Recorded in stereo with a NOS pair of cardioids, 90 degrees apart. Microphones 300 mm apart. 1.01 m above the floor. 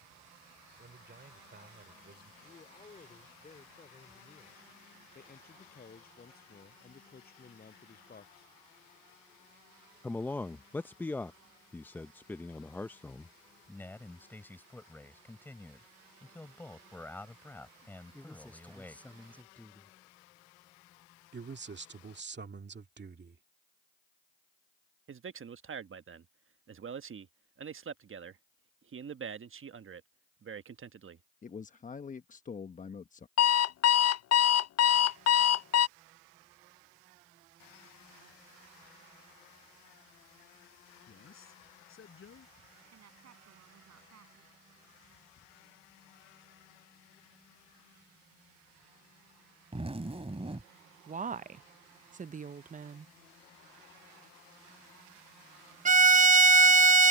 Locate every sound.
0.8 s a man speaking: 35° right
2.4 s a man speaking: 25° left
5.2 s a man speaking: 30° left
10.0 s a man speaking: 5° left
13.7 s a man speaking: 5° left
18.1 s a man speaking: 5° left
21.3 s a man speaking: 35° right
25.1 s a man speaking: 45° right
31.4 s a man speaking: 25° left
33.4 s an alarm clock: 55° left
41.1 s a man speaking: 45° left
42.9 s a woman speaking: 60° right
49.7 s a zipper: 20° right
51.1 s a woman speaking: 30° right
55.9 s a violin: 25° right